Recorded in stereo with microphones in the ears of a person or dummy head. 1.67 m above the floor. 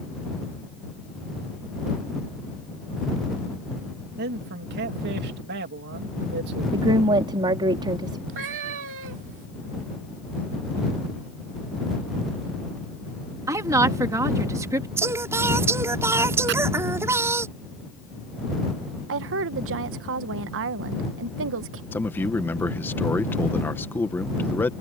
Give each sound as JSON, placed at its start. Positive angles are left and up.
{"t": 4.2, "sound": "a man speaking", "side_deg": -55}
{"t": 6.7, "sound": "a woman speaking", "side_deg": -25}
{"t": 8.3, "sound": "a cat meowing", "side_deg": -65}
{"t": 13.5, "sound": "a woman speaking", "side_deg": -15}
{"t": 15.0, "sound": "singing", "side_deg": -15}
{"t": 16.5, "sound": "chopping", "side_deg": -60}
{"t": 19.1, "sound": "a woman speaking", "side_deg": -65}
{"t": 21.9, "sound": "a man speaking", "side_deg": 10}